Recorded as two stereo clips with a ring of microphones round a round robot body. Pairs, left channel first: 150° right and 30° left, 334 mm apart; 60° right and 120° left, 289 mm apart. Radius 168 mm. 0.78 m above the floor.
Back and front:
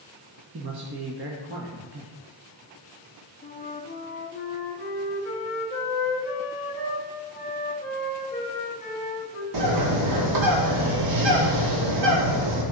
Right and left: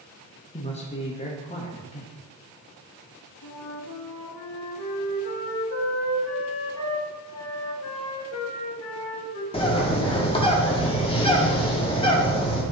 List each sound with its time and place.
0.5 s a man speaking: straight ahead, 1.3 m
3.4 s a flute: 85° right, 1.2 m
9.5 s a bird: 10° left, 1.9 m